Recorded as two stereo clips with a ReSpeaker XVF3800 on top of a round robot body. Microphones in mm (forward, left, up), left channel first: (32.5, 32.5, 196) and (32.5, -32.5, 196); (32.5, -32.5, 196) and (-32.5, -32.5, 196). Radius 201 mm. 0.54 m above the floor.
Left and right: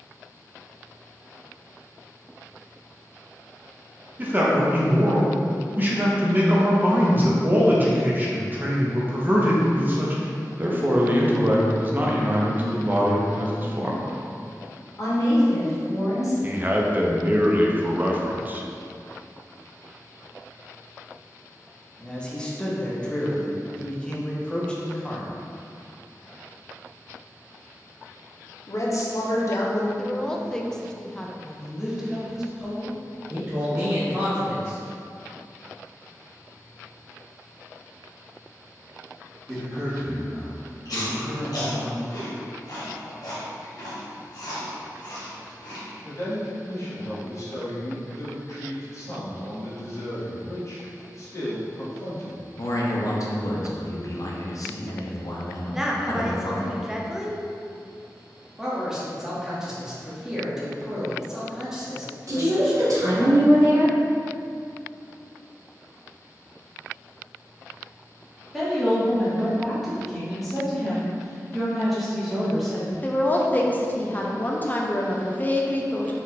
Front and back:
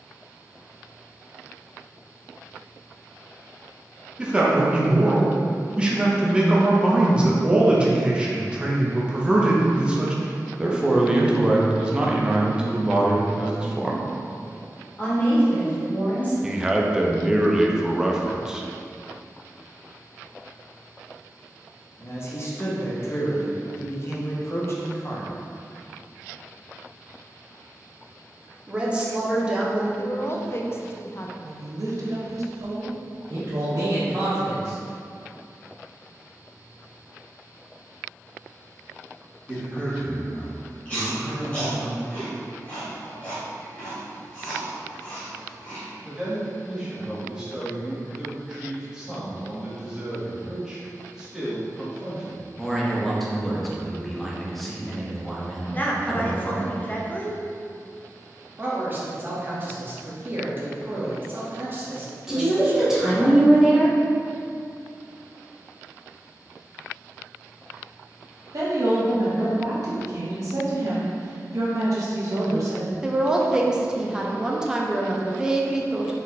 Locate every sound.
4.2 s a man speaking: 120° right, 1.1 m
10.6 s a man speaking: 115° right, 0.9 m
15.0 s a woman speaking: 60° left, 1.9 m
16.4 s a man speaking: 110° right, 0.7 m
22.0 s a man speaking: 20° left, 1.1 m
28.7 s a woman speaking: 110° left, 1.0 m
30.0 s a woman speaking: 10° left, 0.7 m
31.4 s a woman speaking: 170° right, 1.0 m
33.3 s a man speaking: 150° right, 1.9 m
39.5 s a man speaking: 130° right, 1.6 m
40.9 s chewing: 65° left, 1.0 m
46.0 s a man speaking: 105° left, 1.6 m
52.6 s a man speaking: 85° left, 1.0 m
55.7 s a woman speaking: 15° right, 0.9 m
58.6 s a man speaking: 165° right, 1.5 m
62.3 s a woman speaking: 100° right, 1.8 m
68.5 s a woman speaking: straight behind, 1.9 m
73.0 s a woman speaking: 110° left, 0.7 m